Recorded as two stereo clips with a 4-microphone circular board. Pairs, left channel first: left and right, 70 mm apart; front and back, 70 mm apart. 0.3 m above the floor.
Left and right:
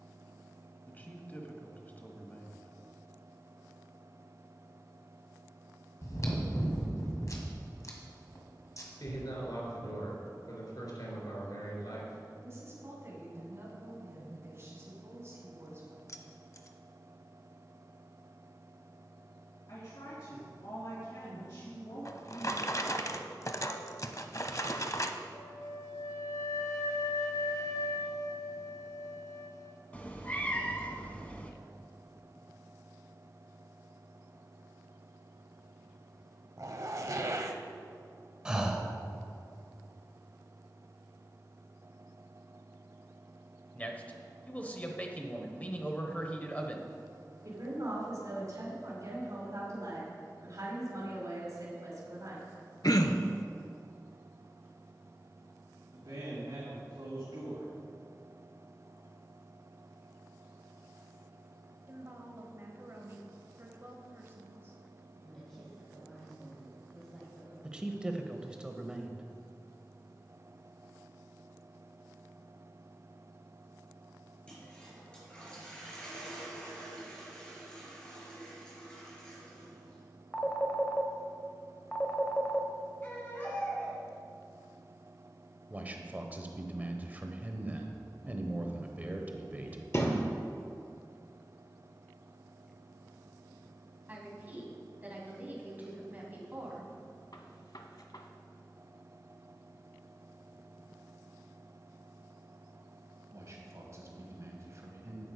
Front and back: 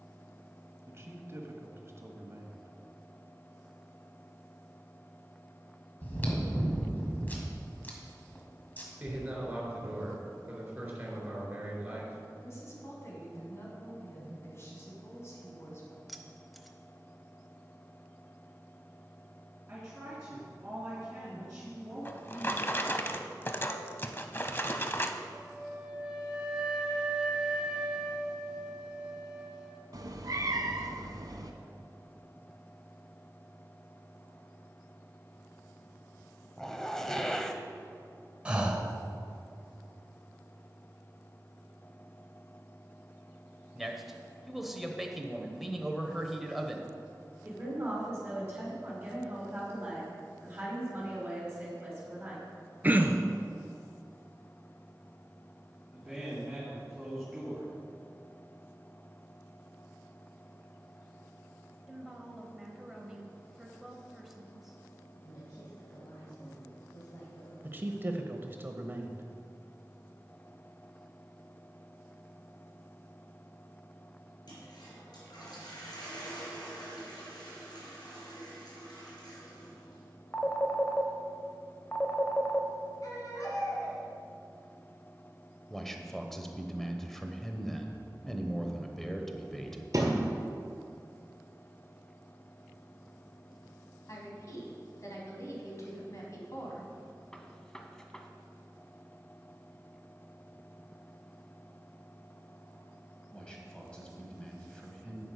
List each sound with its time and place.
0.9 s a man speaking: 145° left, 1.3 m
6.0 s chewing: 60° left, 1.8 m
9.0 s a man speaking: 110° left, 4 m
12.4 s a woman speaking: 45° right, 3 m
16.1 s keys jangling: 90° left, 0.8 m
19.7 s a woman speaking: 105° left, 3.5 m
22.1 s a drawer: 55° left, 0.6 m
25.3 s a flute: 105° left, 1.0 m
29.9 s a cat meowing: 160° left, 1.0 m
36.6 s a zipper: 80° right, 0.7 m
38.5 s breathing: 145° right, 1.0 m
43.8 s a man speaking: 100° left, 1.0 m
47.4 s a woman speaking: 105° right, 2.5 m
52.8 s throat clearing: 115° left, 0.7 m
55.9 s a man speaking: 95° right, 2.5 m
61.9 s a woman speaking: 95° right, 1.5 m
65.2 s a woman speaking: 10° left, 2 m
67.6 s a man speaking: 155° right, 1.0 m
74.5 s a toilet flushing: 15° left, 3.5 m
80.3 s a phone ringing: 35° left, 0.9 m
83.0 s a baby crying: 30° left, 2.5 m
85.7 s a man speaking: 80° right, 0.9 m
89.9 s a thud: 140° left, 1.7 m
94.1 s a woman speaking: 30° right, 2.5 m
97.3 s a gunshot: 80° left, 0.9 m
103.3 s a man speaking: 70° right, 2 m